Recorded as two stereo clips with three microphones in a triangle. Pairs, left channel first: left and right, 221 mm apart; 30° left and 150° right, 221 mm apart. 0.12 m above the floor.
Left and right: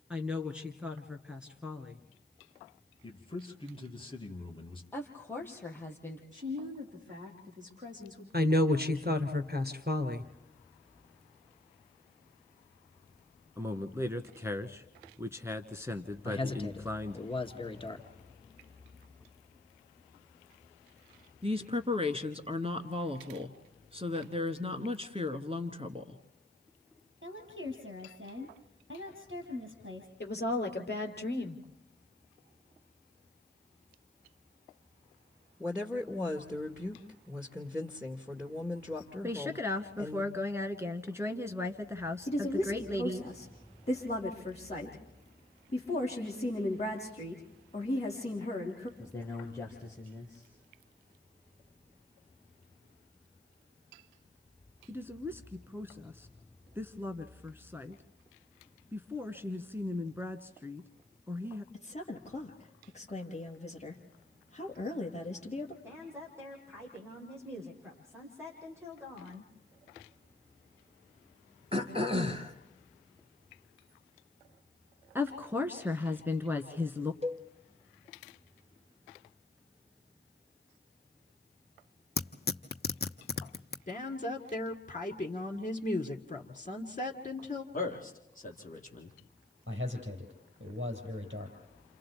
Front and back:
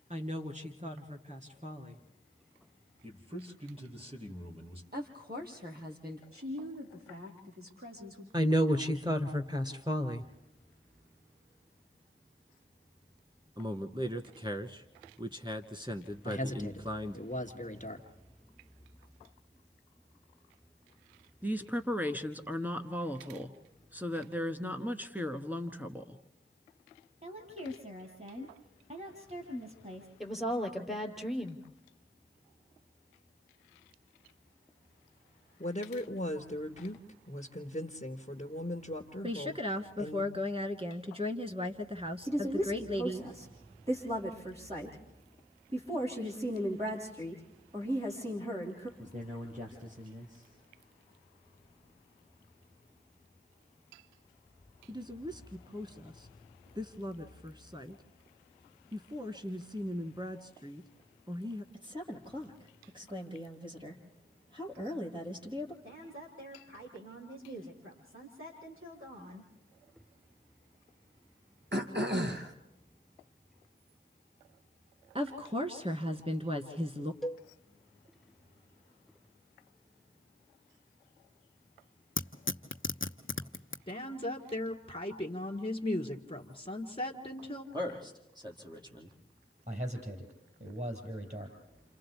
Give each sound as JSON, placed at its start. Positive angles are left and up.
{"t": 0.1, "sound": "a woman speaking", "azimuth_deg": -175, "distance_m": 1.9}
{"t": 3.0, "sound": "a man speaking", "azimuth_deg": 155, "distance_m": 3.0}
{"t": 4.9, "sound": "a woman speaking", "azimuth_deg": 170, "distance_m": 4.0}
{"t": 6.3, "sound": "a woman speaking", "azimuth_deg": -145, "distance_m": 6.0}
{"t": 8.3, "sound": "a woman speaking", "azimuth_deg": -85, "distance_m": 1.7}
{"t": 13.6, "sound": "a man speaking", "azimuth_deg": -145, "distance_m": 1.1}
{"t": 16.2, "sound": "a man speaking", "azimuth_deg": 45, "distance_m": 1.5}
{"t": 21.4, "sound": "a woman speaking", "azimuth_deg": -75, "distance_m": 1.2}
{"t": 27.2, "sound": "a woman speaking", "azimuth_deg": -105, "distance_m": 3.0}
{"t": 30.2, "sound": "a woman speaking", "azimuth_deg": 120, "distance_m": 2.5}
{"t": 35.6, "sound": "a woman speaking", "azimuth_deg": -10, "distance_m": 1.4}
{"t": 39.2, "sound": "a woman speaking", "azimuth_deg": -155, "distance_m": 1.3}
{"t": 42.3, "sound": "a woman speaking", "azimuth_deg": 150, "distance_m": 6.0}
{"t": 49.0, "sound": "a man speaking", "azimuth_deg": 165, "distance_m": 3.5}
{"t": 54.9, "sound": "a woman speaking", "azimuth_deg": -150, "distance_m": 1.1}
{"t": 61.7, "sound": "a woman speaking", "azimuth_deg": 145, "distance_m": 3.0}
{"t": 65.8, "sound": "a woman speaking", "azimuth_deg": -170, "distance_m": 7.5}
{"t": 71.7, "sound": "throat clearing", "azimuth_deg": -150, "distance_m": 1.8}
{"t": 75.2, "sound": "a woman speaking", "azimuth_deg": -160, "distance_m": 1.3}
{"t": 77.2, "sound": "a cowbell", "azimuth_deg": -60, "distance_m": 0.5}
{"t": 82.2, "sound": "tearing paper", "azimuth_deg": 50, "distance_m": 1.0}
{"t": 83.9, "sound": "a woman speaking", "azimuth_deg": 75, "distance_m": 1.7}
{"t": 87.7, "sound": "a man speaking", "azimuth_deg": 140, "distance_m": 3.5}
{"t": 89.7, "sound": "a man speaking", "azimuth_deg": -115, "distance_m": 3.5}